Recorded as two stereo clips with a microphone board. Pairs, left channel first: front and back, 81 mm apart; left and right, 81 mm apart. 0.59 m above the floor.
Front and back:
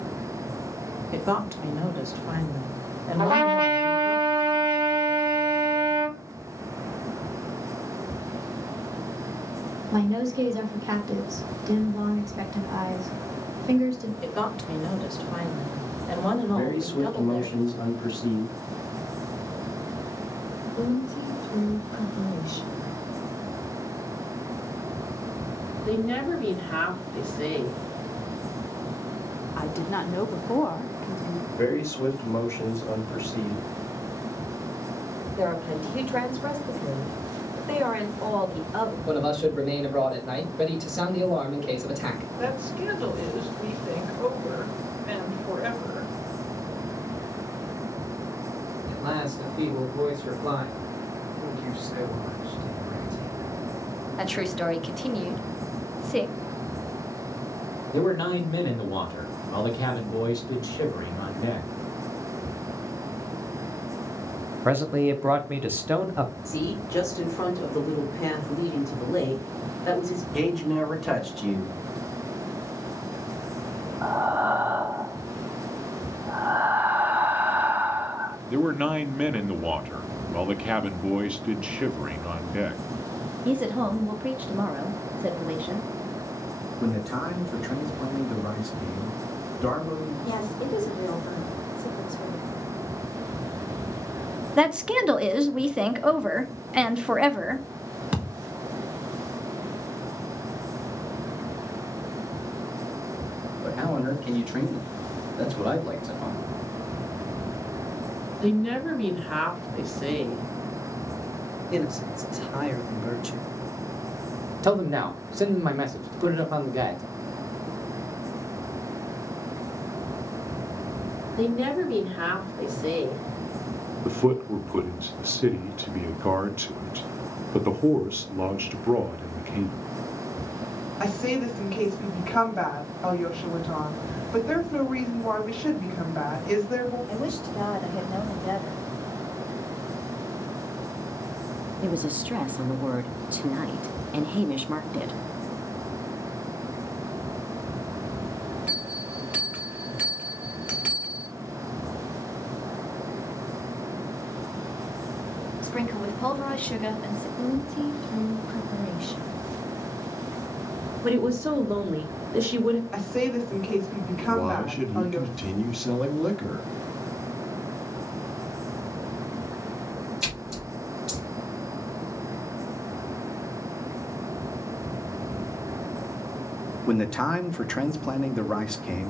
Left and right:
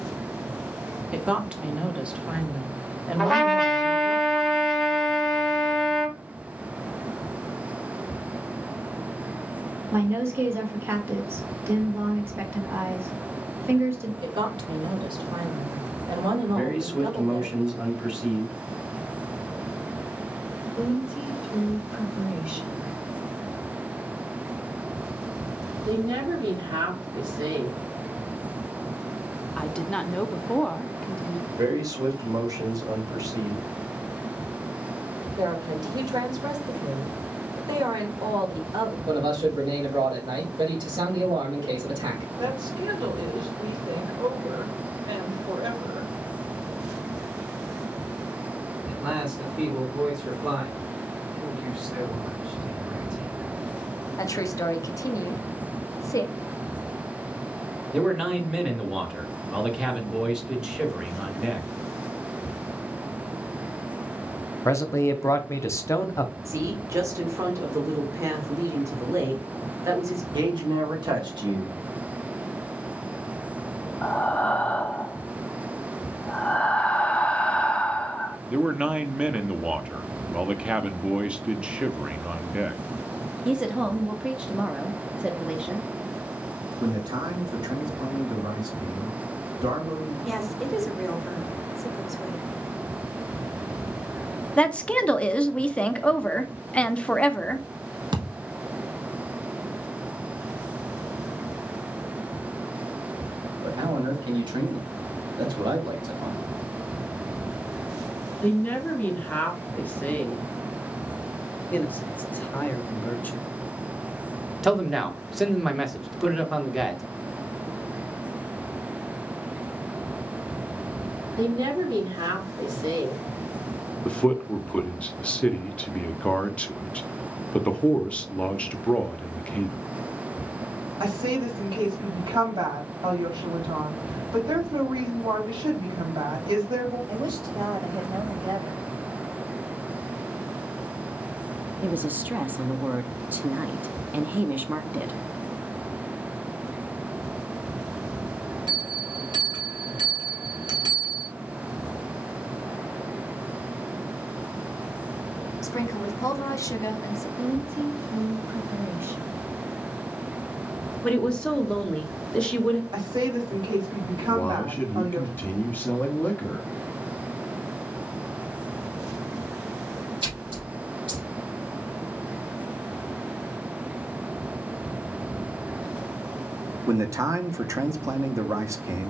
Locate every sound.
1.1 s a woman speaking: 160° right, 1.3 m
3.2 s a trumpet: 175° left, 1.3 m
9.9 s a woman speaking: 145° right, 1.5 m
14.2 s a woman speaking: 85° right, 2 m
16.5 s a man speaking: 10° right, 2 m
20.8 s a woman speaking: 15° right, 1.9 m
25.9 s a woman speaking: 75° right, 3 m
29.6 s a woman speaking: 20° left, 0.7 m
31.5 s a man speaking: 50° right, 1.9 m
35.4 s a woman speaking: 115° right, 1.8 m
39.1 s a man speaking: 100° right, 3.5 m
42.4 s a woman speaking: 110° right, 2.5 m
48.9 s a man speaking: 160° right, 1.8 m
54.2 s a woman speaking: 85° left, 0.7 m
57.9 s a man speaking: 10° right, 1.6 m
64.7 s a man speaking: 125° left, 0.8 m
66.5 s a woman speaking: 45° right, 1.7 m
70.3 s a man speaking: 90° right, 2.5 m
74.0 s breathing: 145° left, 0.6 m
78.5 s a man speaking: 140° right, 0.6 m
83.5 s a woman speaking: 150° right, 0.6 m
86.8 s a man speaking: 90° right, 3.5 m
90.2 s a woman speaking: straight ahead, 1.3 m
94.6 s a woman speaking: 130° left, 0.6 m
98.1 s a thud: 110° right, 1.3 m
103.6 s a man speaking: 100° right, 3 m
108.4 s a woman speaking: 85° left, 1.1 m
111.7 s a man speaking: 110° left, 0.8 m
114.6 s a man speaking: 175° right, 1.1 m
121.4 s a woman speaking: 105° right, 4 m
124.0 s a man speaking: 150° left, 0.8 m
131.0 s a woman speaking: 80° right, 3 m
137.1 s a woman speaking: 70° right, 3.5 m
141.8 s a woman speaking: 130° right, 0.6 m
148.7 s a bell: 110° right, 1.3 m
155.6 s a woman speaking: 65° left, 0.8 m
157.4 s a woman speaking: 75° right, 0.8 m
161.0 s a woman speaking: 155° left, 0.9 m
162.9 s a woman speaking: 85° right, 3 m
164.3 s a man speaking: 95° left, 1.3 m
170.2 s a splash: 95° right, 3.5 m
176.9 s a man speaking: 75° right, 0.8 m